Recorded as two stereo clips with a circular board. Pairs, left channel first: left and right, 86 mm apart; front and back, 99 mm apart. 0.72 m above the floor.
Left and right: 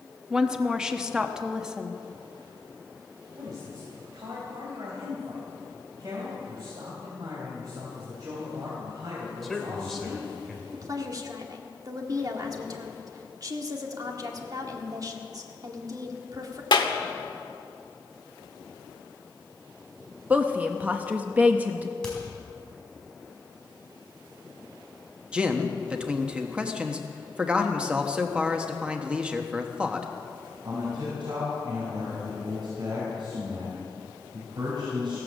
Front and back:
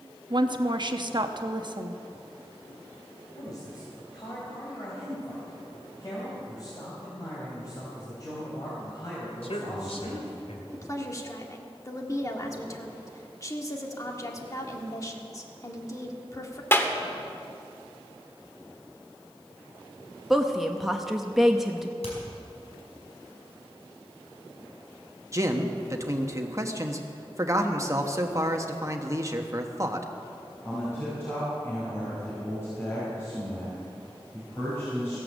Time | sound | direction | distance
0.3 | a woman speaking | 170° right | 0.9 m
3.4 | a man speaking | 50° right | 3.5 m
9.4 | a man speaking | straight ahead | 2.5 m
10.7 | a woman speaking | 55° right | 1.8 m
16.7 | a clap | 65° left | 1.2 m
20.3 | a woman speaking | 95° right | 0.9 m
22.0 | hammering | 5° left | 4.5 m
25.3 | a man speaking | 160° right | 1.2 m
30.6 | a man speaking | 65° right | 5.5 m